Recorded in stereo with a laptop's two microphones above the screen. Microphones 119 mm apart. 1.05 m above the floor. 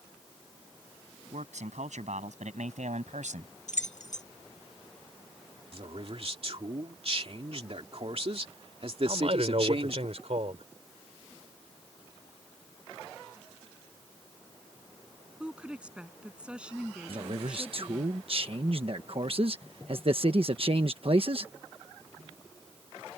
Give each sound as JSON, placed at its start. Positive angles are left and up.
{"t": 1.3, "sound": "a man speaking", "side_deg": -75}
{"t": 3.7, "sound": "keys jangling", "side_deg": 80}
{"t": 5.7, "sound": "a man speaking", "side_deg": -55}
{"t": 9.1, "sound": "a man speaking", "side_deg": -60}
{"t": 15.4, "sound": "a woman speaking", "side_deg": -10}
{"t": 17.1, "sound": "a man speaking", "side_deg": -50}